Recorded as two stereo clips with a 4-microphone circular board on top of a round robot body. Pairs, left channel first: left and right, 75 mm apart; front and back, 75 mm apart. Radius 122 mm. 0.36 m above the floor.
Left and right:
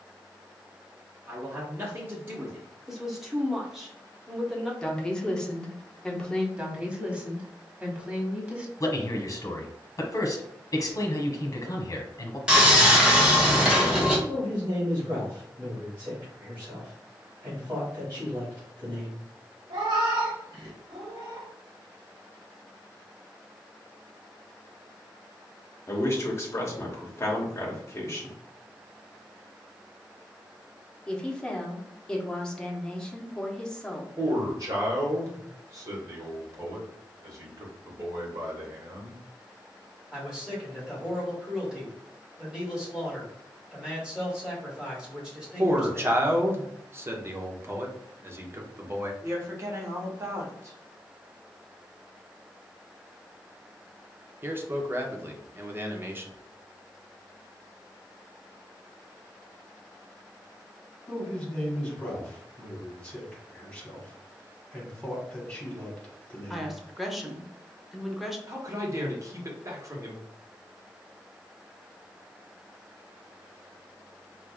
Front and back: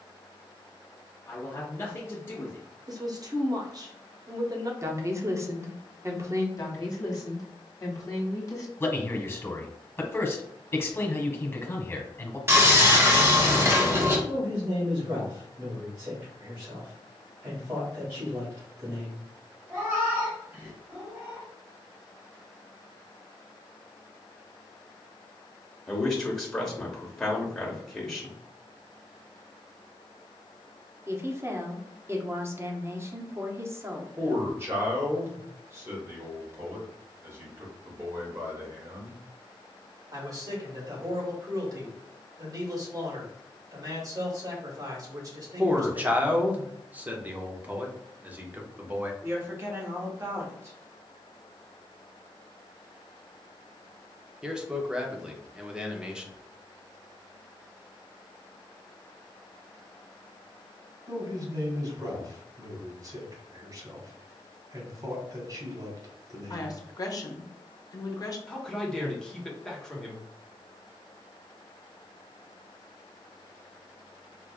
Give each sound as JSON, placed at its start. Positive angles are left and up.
{"t": 1.3, "sound": "a man speaking", "azimuth_deg": -40, "distance_m": 1.1}
{"t": 2.9, "sound": "a woman speaking", "azimuth_deg": -175, "distance_m": 1.2}
{"t": 4.8, "sound": "a woman speaking", "azimuth_deg": 165, "distance_m": 1.0}
{"t": 6.6, "sound": "a woman speaking", "azimuth_deg": -25, "distance_m": 1.6}
{"t": 8.8, "sound": "a man speaking", "azimuth_deg": 60, "distance_m": 1.4}
{"t": 12.5, "sound": "sawing", "azimuth_deg": -155, "distance_m": 1.6}
{"t": 14.3, "sound": "a man speaking", "azimuth_deg": -145, "distance_m": 2.0}
{"t": 19.7, "sound": "a cat meowing", "azimuth_deg": -115, "distance_m": 1.6}
{"t": 25.9, "sound": "a man speaking", "azimuth_deg": 80, "distance_m": 1.2}
{"t": 31.1, "sound": "a woman speaking", "azimuth_deg": 165, "distance_m": 1.0}
{"t": 34.2, "sound": "a man speaking", "azimuth_deg": -130, "distance_m": 1.6}
{"t": 40.1, "sound": "a man speaking", "azimuth_deg": -165, "distance_m": 2.0}
{"t": 45.6, "sound": "a man speaking", "azimuth_deg": -125, "distance_m": 1.0}
{"t": 49.2, "sound": "a woman speaking", "azimuth_deg": -130, "distance_m": 1.5}
{"t": 54.4, "sound": "a man speaking", "azimuth_deg": -110, "distance_m": 0.9}
{"t": 61.1, "sound": "a man speaking", "azimuth_deg": 165, "distance_m": 1.7}
{"t": 66.5, "sound": "a woman speaking", "azimuth_deg": 0, "distance_m": 1.1}
{"t": 68.5, "sound": "a man speaking", "azimuth_deg": -80, "distance_m": 1.3}